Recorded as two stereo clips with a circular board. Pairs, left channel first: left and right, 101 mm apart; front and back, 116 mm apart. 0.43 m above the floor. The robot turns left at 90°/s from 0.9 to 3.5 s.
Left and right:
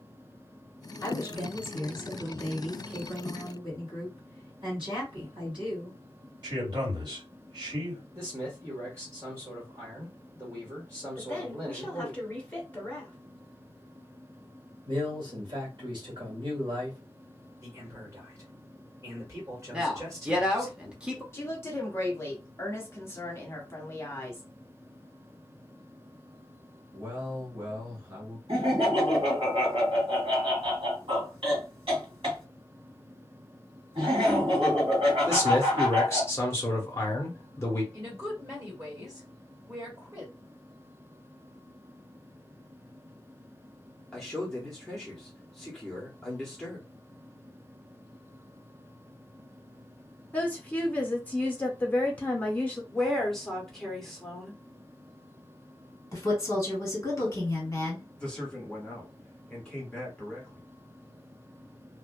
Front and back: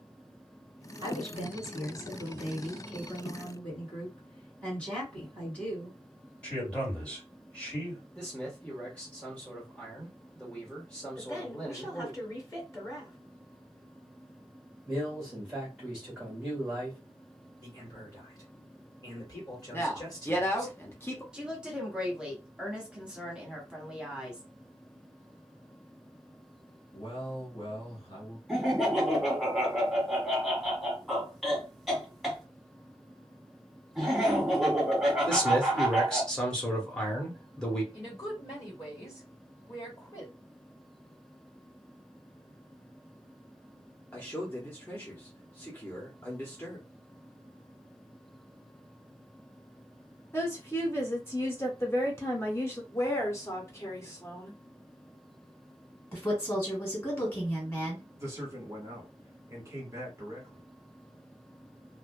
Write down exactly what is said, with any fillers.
I wish Ben was here, said little Davy, capering around the Whitney group. And Jappy, I do. She had done this. She? The smith erects some sort of iron, the weaver some but sort of linen. We shall have to refit the raft. Mills and factories took on new life. The emperor died, and the people just now, just get out and keep. She looked at him gravely, earnest concern in her friendly eyes. Well, well, I will. The smith erects some sort of iron, the weak. In a good many ways, we are quit. I showed them his treasures, secure, undisturbed. Those few visits used up the very time I usually... Where? Sobbed Carrie Sloane. The foot soldier was a good-looking young man. The servant went out and came back directly.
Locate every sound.
1.0 s a woman speaking: 145° left, 1.9 m; by 6.0 s 80° right, 1.9 m
6.4 s a man speaking: 80° right, 1.9 m
8.2 s a man speaking: 70° right, 1.2 m
11.2 s a woman speaking: 30° left, 1.4 m
14.9 s a man speaking: 95° right, 1.4 m
17.6 s a man speaking: 45° right, 1.6 m
19.7 s a man speaking: 25° right, 0.8 m
21.3 s a woman speaking: 105° left, 1.1 m
26.9 s a man speaking: 30° right, 1.8 m
28.5 s laughter: 90° right, 2.0 m
35.2 s a man speaking: 75° left, 0.9 m
37.9 s a woman speaking: 45° right, 1.8 m
44.1 s a man speaking: 10° left, 0.9 m
50.3 s a woman speaking: 35° left, 0.9 m
52.9 s a woman speaking: 10° left, 1.0 m
56.1 s a woman speaking: 60° left, 1.4 m
58.2 s a man speaking: 155° left, 1.3 m